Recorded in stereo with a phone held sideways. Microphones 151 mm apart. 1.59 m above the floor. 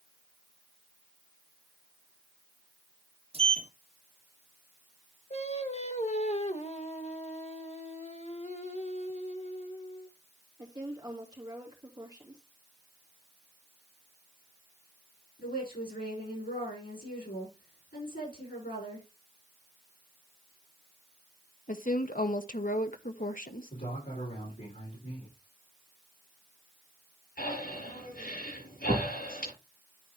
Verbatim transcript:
Assumed almost heroic proportions. The witch was raving and roaring as usual, and said to her brother, Assumed almost heroic proportions. The dog got around behind me.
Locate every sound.
3.3 s a sliding door: 40° right (ahead or behind), 0.7 m
5.3 s singing: 45° left (ahead or behind), 1.1 m
10.6 s a woman speaking: 25° right (ahead or behind), 2.5 m
15.4 s a woman speaking: 85° left, 7 m
21.7 s a woman speaking: 65° left (ahead or behind), 0.9 m
23.7 s a man speaking: 70° left (ahead or behind), 5 m
27.4 s breathing: 75° left (ahead or behind), 8.5 m